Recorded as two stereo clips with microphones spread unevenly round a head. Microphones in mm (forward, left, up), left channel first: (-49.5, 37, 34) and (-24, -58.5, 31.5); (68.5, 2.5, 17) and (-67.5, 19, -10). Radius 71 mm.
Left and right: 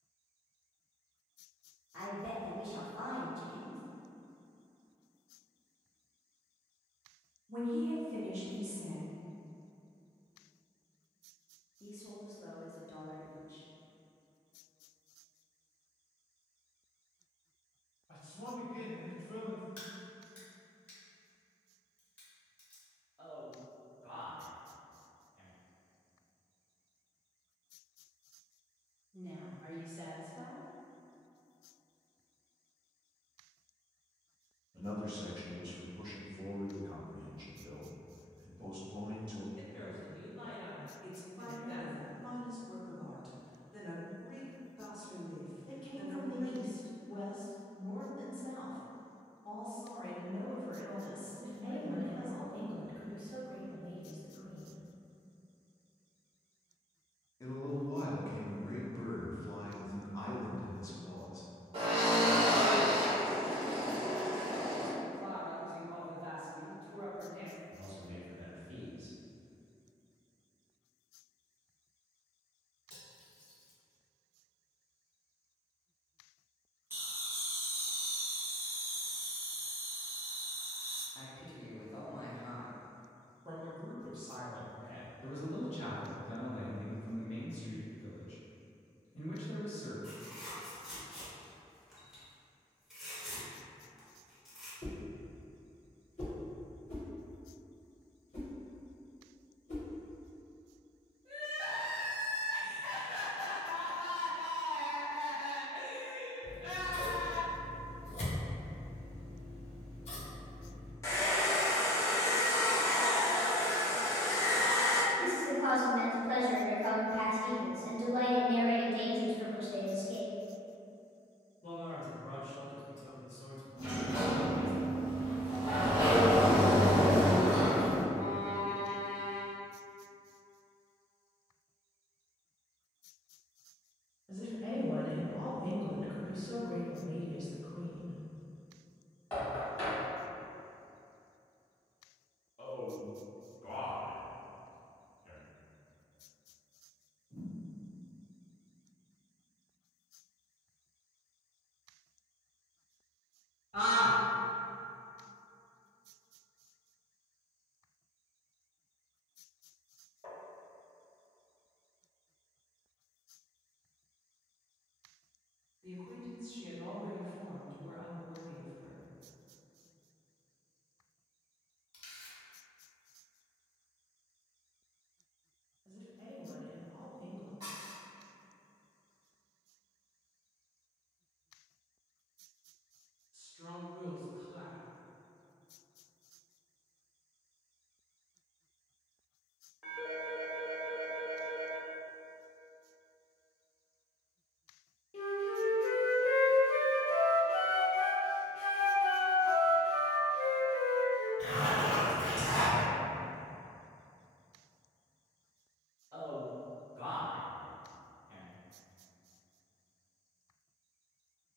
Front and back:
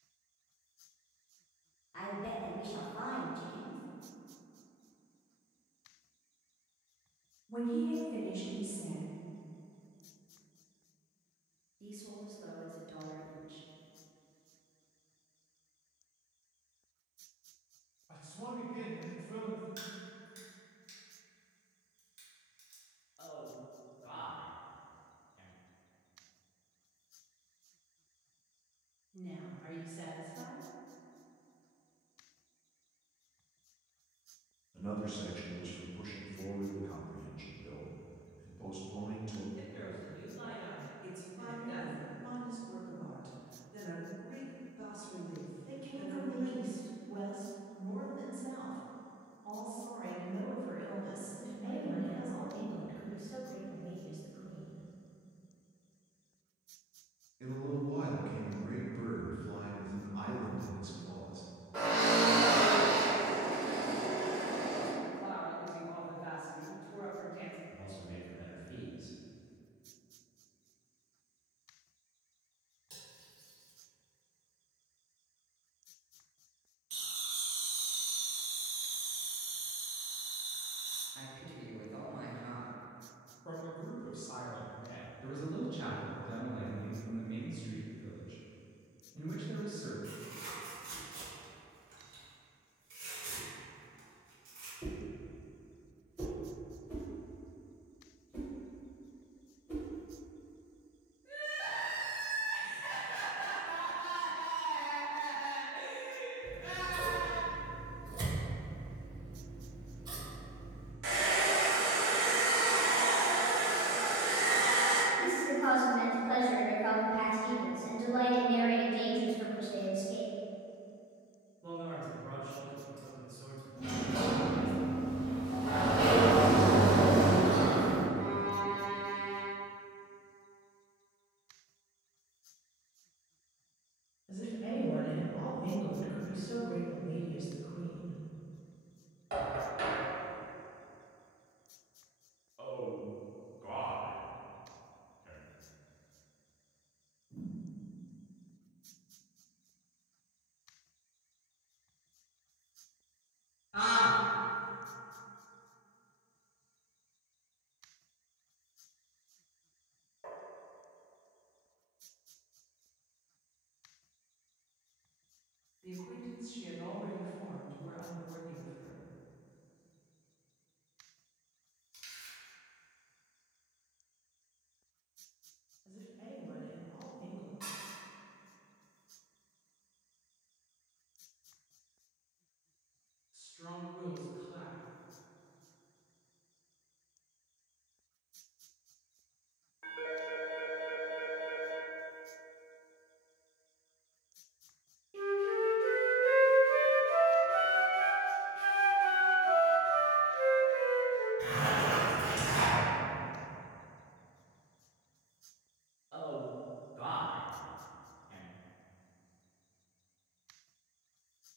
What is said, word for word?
I bet that we shall find chickens. When he had finished, he said, "These sold as low as a dollar each." I swung again and fell. Oh, God. Now, are you satisfied? Another section was for pushing forward the comprehension bill and postponing till if there is a new line item. It's primarily honest work of art, then a great vast relief. It came from the east, west, north, and south. All sorry to know of her illness. If anyone else all England could be so great when they is the Queen. In a little while came a great bird flying with an island in its claws. Also made for better feeds. I pity you with all my heart. From a group of silent men, there was a little chapel down a lane leading from the main street of the village, in which there was service. As if anyone in all England could be so great a lady as the Queen. Oh, God. Ah! The acquaintance she had already formed were unworthy of her. As if anyone in all England. Strong wills clap. Oh, God.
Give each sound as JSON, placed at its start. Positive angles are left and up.
{"t": 1.9, "sound": "a woman speaking", "azimuth_deg": 0, "distance_m": 0.7}
{"t": 7.5, "sound": "a woman speaking", "azimuth_deg": -75, "distance_m": 0.7}
{"t": 11.8, "sound": "a woman speaking", "azimuth_deg": 160, "distance_m": 0.5}
{"t": 18.1, "sound": "a man speaking", "azimuth_deg": 60, "distance_m": 1.0}
{"t": 19.8, "sound": "a crack", "azimuth_deg": 175, "distance_m": 1.0}
{"t": 23.2, "sound": "a man speaking", "azimuth_deg": 0, "distance_m": 0.6}
{"t": 29.1, "sound": "a woman speaking", "azimuth_deg": -140, "distance_m": 0.7}
{"t": 34.7, "sound": "a man speaking", "azimuth_deg": -75, "distance_m": 0.6}
{"t": 39.5, "sound": "a woman speaking", "azimuth_deg": 30, "distance_m": 0.8}
{"t": 41.0, "sound": "a woman speaking", "azimuth_deg": -165, "distance_m": 0.8}
{"t": 45.7, "sound": "a woman speaking", "azimuth_deg": 140, "distance_m": 0.6}
{"t": 51.3, "sound": "a woman speaking", "azimuth_deg": -110, "distance_m": 1.2}
{"t": 57.4, "sound": "a man speaking", "azimuth_deg": 165, "distance_m": 0.6}
{"t": 61.7, "sound": "a drill", "azimuth_deg": -100, "distance_m": 1.1}
{"t": 65.0, "sound": "a woman speaking", "azimuth_deg": -105, "distance_m": 0.7}
{"t": 67.7, "sound": "a man speaking", "azimuth_deg": -80, "distance_m": 0.7}
{"t": 72.9, "sound": "cutlery clinking", "azimuth_deg": 110, "distance_m": 1.1}
{"t": 76.9, "sound": "laughter", "azimuth_deg": -140, "distance_m": 0.7}
{"t": 81.2, "sound": "a man speaking", "azimuth_deg": 155, "distance_m": 0.6}
{"t": 83.5, "sound": "a man speaking", "azimuth_deg": -30, "distance_m": 0.5}
{"t": 85.2, "sound": "a man speaking", "azimuth_deg": 110, "distance_m": 0.8}
{"t": 90.0, "sound": "tearing paper", "azimuth_deg": -160, "distance_m": 0.8}
{"t": 94.8, "sound": "a whoosh", "azimuth_deg": 70, "distance_m": 0.9}
{"t": 101.2, "sound": "crying", "azimuth_deg": -75, "distance_m": 0.5}
{"t": 106.4, "sound": "scissors", "azimuth_deg": 105, "distance_m": 0.5}
{"t": 111.0, "sound": "a hair dryer", "azimuth_deg": 165, "distance_m": 0.6}
{"t": 115.1, "sound": "a woman speaking", "azimuth_deg": -90, "distance_m": 1.1}
{"t": 121.6, "sound": "a man speaking", "azimuth_deg": 100, "distance_m": 0.7}
{"t": 123.8, "sound": "a sliding door", "azimuth_deg": -85, "distance_m": 1.3}
{"t": 128.1, "sound": "a violin", "azimuth_deg": -25, "distance_m": 1.4}
{"t": 134.3, "sound": "a woman speaking", "azimuth_deg": 25, "distance_m": 0.6}
{"t": 139.3, "sound": "knocking", "azimuth_deg": 170, "distance_m": 1.2}
{"t": 142.6, "sound": "a man speaking", "azimuth_deg": 85, "distance_m": 0.6}
{"t": 147.3, "sound": "a thud", "azimuth_deg": 20, "distance_m": 1.5}
{"t": 153.7, "sound": "a scream", "azimuth_deg": -35, "distance_m": 1.3}
{"t": 160.2, "sound": "tapping", "azimuth_deg": -20, "distance_m": 0.6}
{"t": 165.8, "sound": "a woman speaking", "azimuth_deg": -100, "distance_m": 1.0}
{"t": 171.9, "sound": "a camera shutter", "azimuth_deg": 140, "distance_m": 0.7}
{"t": 175.8, "sound": "a woman speaking", "azimuth_deg": -110, "distance_m": 0.6}
{"t": 177.6, "sound": "dishes clattering", "azimuth_deg": -75, "distance_m": 0.8}
{"t": 183.3, "sound": "a woman speaking", "azimuth_deg": -100, "distance_m": 1.0}
{"t": 189.8, "sound": "a phone ringing", "azimuth_deg": 5, "distance_m": 0.5}
{"t": 195.1, "sound": "a flute", "azimuth_deg": 125, "distance_m": 0.6}
{"t": 201.4, "sound": "a zipper", "azimuth_deg": 100, "distance_m": 1.4}
{"t": 206.1, "sound": "a man speaking", "azimuth_deg": -130, "distance_m": 0.8}